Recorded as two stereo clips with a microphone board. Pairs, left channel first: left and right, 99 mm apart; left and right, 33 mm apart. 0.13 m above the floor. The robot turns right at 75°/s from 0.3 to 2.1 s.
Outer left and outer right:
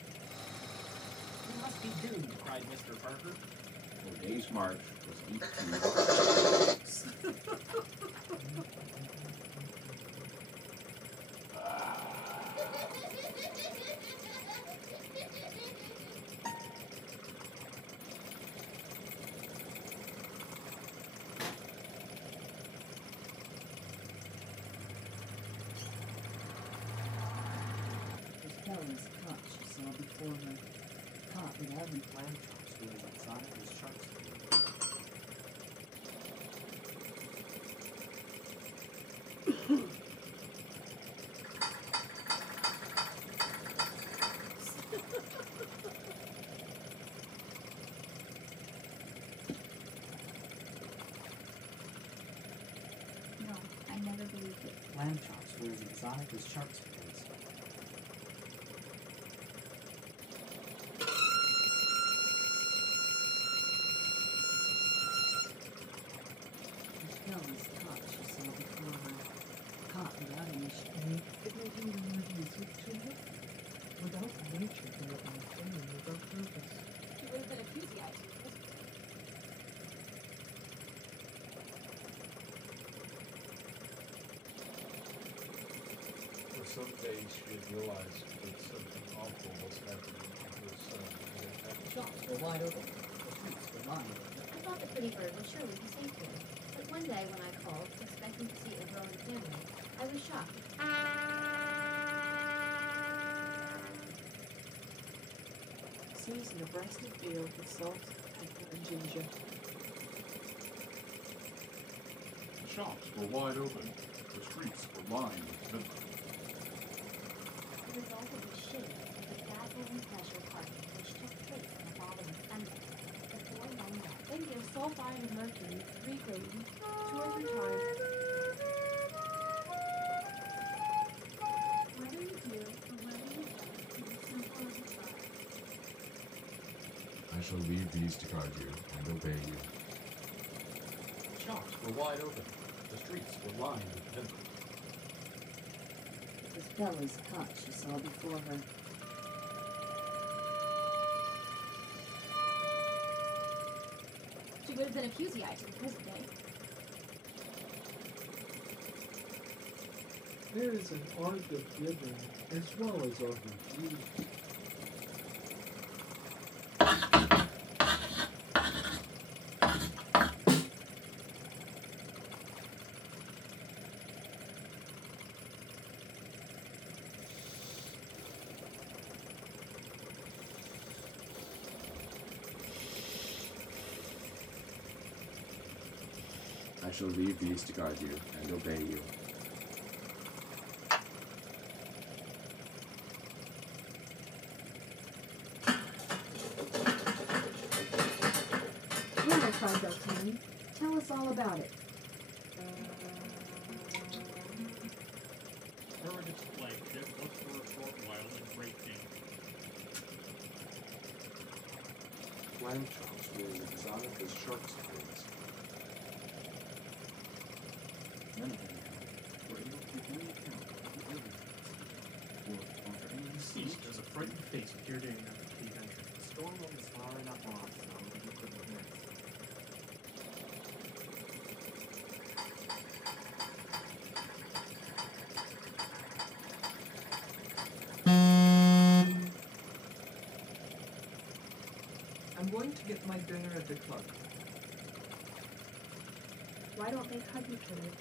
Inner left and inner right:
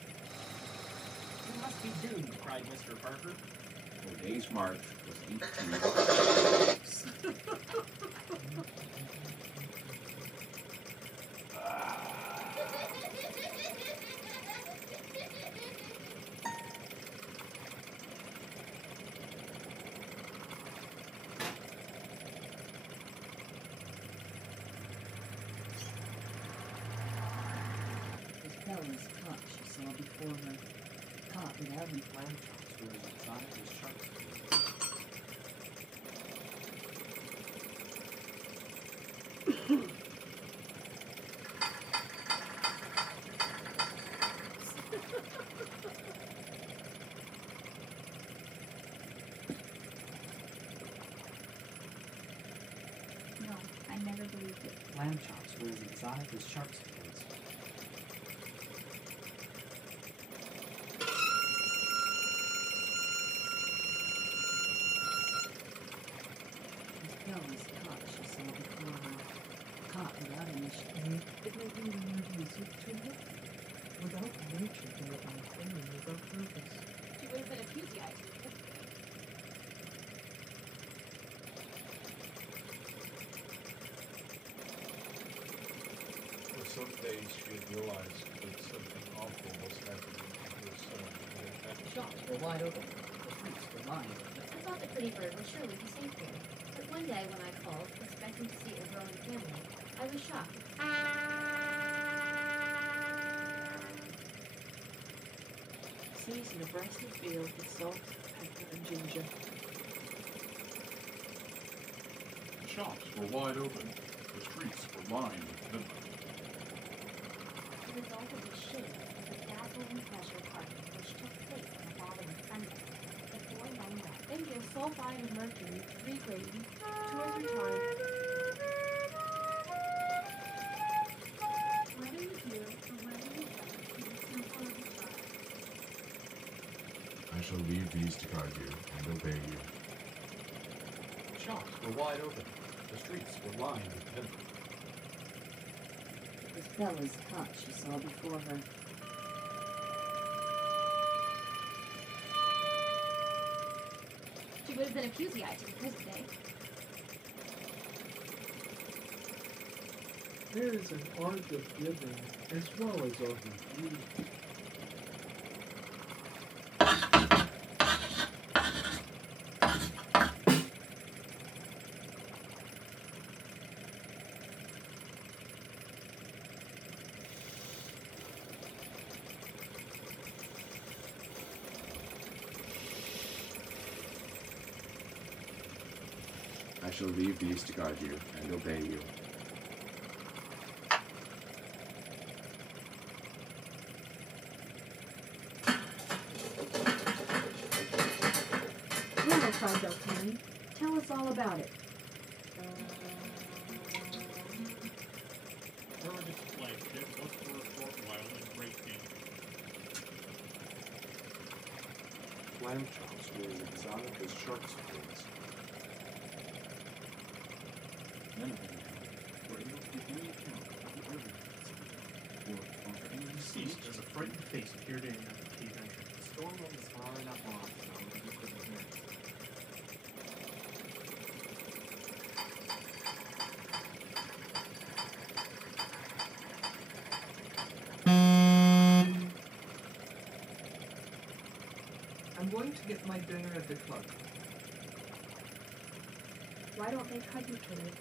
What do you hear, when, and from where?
1.5 s a man speaking: 40° right, 2 m; by 3.4 s 10° left, 2 m
4.0 s a man speaking: 15° left (ahead or behind), 1.6 m
5.4 s a drill: 30° left (ahead or behind), 0.9 m
6.8 s a giggle: 25° right (ahead or behind), 0.6 m
8.3 s a woman speaking: 15° right (ahead or behind), 1.9 m
11.5 s laughter: 40° left (ahead or behind), 2.0 m
16.4 s a guitar: 10° left (ahead or behind), 1.6 m
21.4 s knocking: centre (ahead or behind), 1.2 m
23.8 s a bird: 20° left (ahead or behind), 1.6 m
28.3 s a woman speaking: 45° left (ahead or behind), 1.9 m
32.1 s a man speaking: 25° right (ahead or behind), 1.9 m
34.5 s breaking glass: 30° right (ahead or behind), 0.7 m
39.5 s a cough: 15° left (ahead or behind), 1.1 m
41.4 s a rattle: 25° right (ahead or behind), 1.6 m
44.6 s a giggle: 45° left (ahead or behind), 1.4 m
49.5 s footsteps: 75° left (ahead or behind), 0.7 m; by 50.9 s 10° left (ahead or behind), 1.6 m
53.4 s a woman speaking: 10° left (ahead or behind), 2.5 m
54.9 s a man speaking: 20° right (ahead or behind), 1.6 m
61.0 s a violin: 25° left (ahead or behind), 1.9 m
66.9 s a woman speaking: 5° left (ahead or behind), 1.5 m
70.9 s a woman speaking: 5° left (ahead or behind), 1.8 m
77.2 s a woman speaking: 25° left (ahead or behind), 1.1 m
86.5 s a man speaking: 15° left (ahead or behind), 2.0 m
91.8 s a man speaking: 45° left (ahead or behind), 2 m
94.5 s a woman speaking: 15° right (ahead or behind), 1.8 m
100.8 s a trumpet: 10° right (ahead or behind), 0.7 m
106.2 s a woman speaking: 40° left (ahead or behind), 1.8 m
112.6 s a man speaking: 25° right (ahead or behind), 1.2 m
117.9 s a woman speaking: 10° left (ahead or behind), 2.5 m
124.3 s a woman speaking: 5° left (ahead or behind), 2.5 m
126.8 s a flute: 40° left (ahead or behind), 0.8 m
131.9 s a woman speaking: 30° left (ahead or behind), 1.5 m
137.3 s a man speaking: 25° left (ahead or behind), 2.5 m
141.3 s a man speaking: 5° left (ahead or behind), 2 m
146.4 s a woman speaking: 20° right (ahead or behind), 1.2 m
149.0 s a violin: 40° left (ahead or behind), 0.7 m
154.7 s a woman speaking: 30° right (ahead or behind), 2.0 m
160.5 s a man speaking: 35° right (ahead or behind), 1.8 m
164.2 s footsteps: 25° left (ahead or behind), 0.9 m; by 165.6 s 20° left (ahead or behind), 1.7 m
166.8 s writing: 15° right (ahead or behind), 1.0 m
170.5 s a snare drum: 45° left (ahead or behind), 1.3 m
177.1 s breathing: 50° left (ahead or behind), 1.4 m
182.5 s breathing: 15° left (ahead or behind), 2.5 m
186.8 s a man speaking: 30° right (ahead or behind), 1.5 m
190.9 s a clap: 35° left (ahead or behind), 1.3 m
195.6 s dishes clattering: 5° left (ahead or behind), 0.9 m
199.2 s a woman speaking: 35° left (ahead or behind), 1.3 m
202.6 s a guitar: 10° left (ahead or behind), 1.5 m
203.9 s dripping: 5° left (ahead or behind), 1.9 m
206.0 s a man speaking: 15° left (ahead or behind), 2 m
209.9 s a camera shutter: 15° right (ahead or behind), 1.2 m
212.6 s a man speaking: 5° right (ahead or behind), 1.4 m
218.3 s a man speaking: 20° left (ahead or behind), 1.5 m
223.3 s a man speaking: 15° right (ahead or behind), 1.6 m
226.2 s a man speaking: 20° left (ahead or behind), 1.8 m
232.2 s a rattle: 20° left (ahead or behind), 2 m
238.1 s an alarm: 35° left (ahead or behind), 2.5 m
242.3 s a woman speaking: 5° right (ahead or behind), 1.5 m
246.8 s a woman speaking: 15° left (ahead or behind), 1.6 m